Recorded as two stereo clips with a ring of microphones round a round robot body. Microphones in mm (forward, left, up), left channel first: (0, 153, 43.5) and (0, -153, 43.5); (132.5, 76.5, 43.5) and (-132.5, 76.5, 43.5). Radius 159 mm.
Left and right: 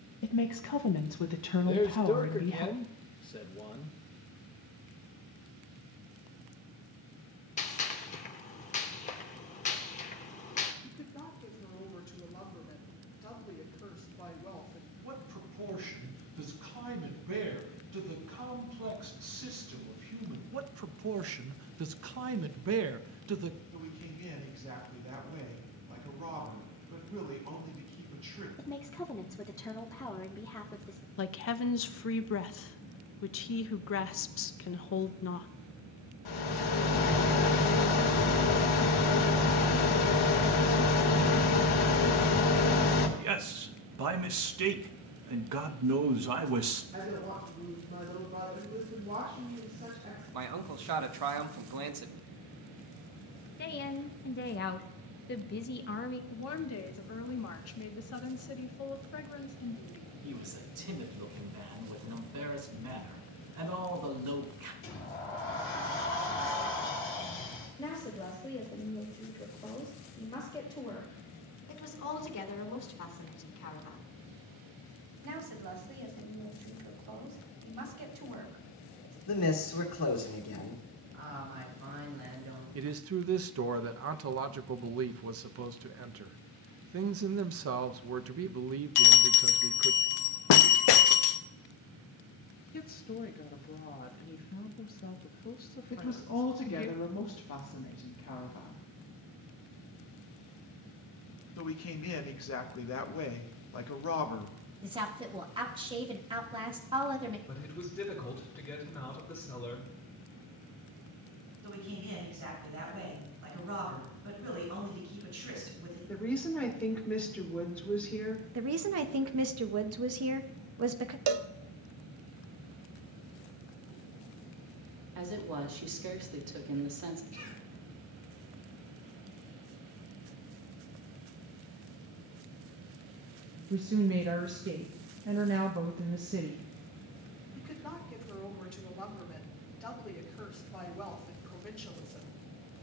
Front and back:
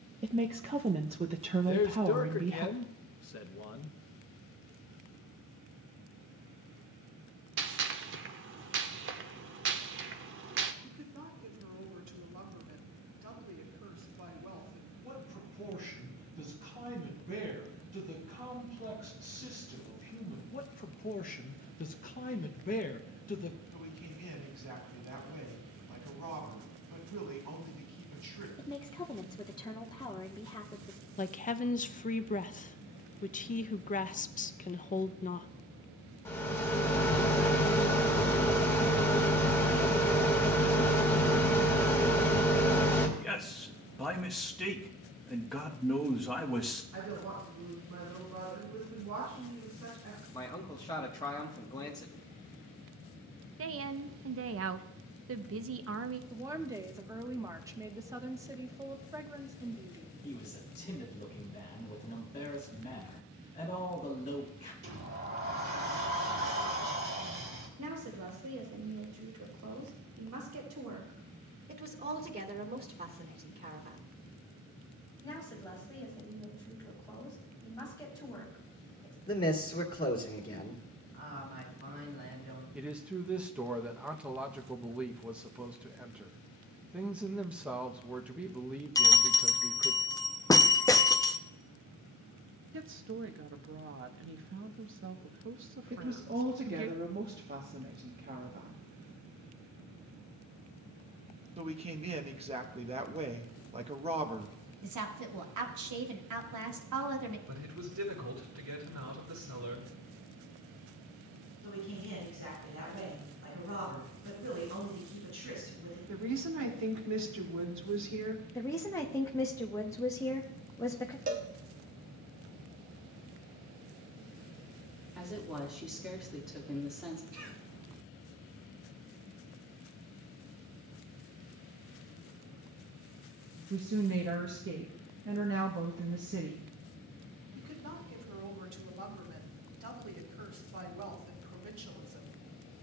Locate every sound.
0.2 s a woman speaking: 115° left, 0.7 m
1.7 s a man speaking: 15° left, 0.8 m
7.6 s a gunshot: 150° left, 0.6 m
10.8 s a woman speaking: 165° left, 3 m
15.0 s a man speaking: 115° right, 5 m
20.5 s a man speaking: 55° right, 0.6 m
23.7 s a man speaking: 160° right, 6 m
28.6 s a woman speaking: 30° left, 0.9 m
31.2 s a woman speaking: 55° left, 0.6 m
36.2 s a rattle: 80° left, 1.6 m
43.2 s a man speaking: 90° right, 0.9 m
46.9 s a woman speaking: 155° right, 5 m
50.3 s a man speaking: 80° right, 1.0 m
53.6 s a woman speaking: 145° left, 0.8 m
56.3 s a woman speaking: 105° left, 1.1 m
60.2 s a man speaking: 70° right, 3.5 m
64.8 s a sliding door: 145° left, 3 m
67.8 s a woman speaking: 165° left, 3.5 m
71.7 s a woman speaking: 125° left, 2.5 m
75.2 s a woman speaking: 80° right, 3 m
79.3 s a man speaking: 60° left, 2.0 m
81.1 s a man speaking: 135° right, 6.5 m
82.8 s a man speaking: 95° right, 0.6 m
89.0 s a bell: 80° left, 0.6 m
92.7 s a woman speaking: 145° left, 1.0 m
95.9 s a woman speaking: 130° left, 1.3 m
101.6 s a man speaking: 115° left, 0.9 m
104.8 s a woman speaking: 165° right, 1.6 m
107.5 s a man speaking: 175° left, 6 m
111.6 s a man speaking: 130° right, 6 m
116.1 s a woman speaking: 175° left, 2.5 m
118.5 s a woman speaking: 75° right, 0.9 m
121.3 s a cowbell: 115° right, 0.6 m
125.2 s a woman speaking: 95° right, 1.6 m
127.3 s a cough: 155° right, 5.5 m
133.7 s a woman speaking: 140° right, 0.9 m
137.5 s a woman speaking: 175° left, 3.5 m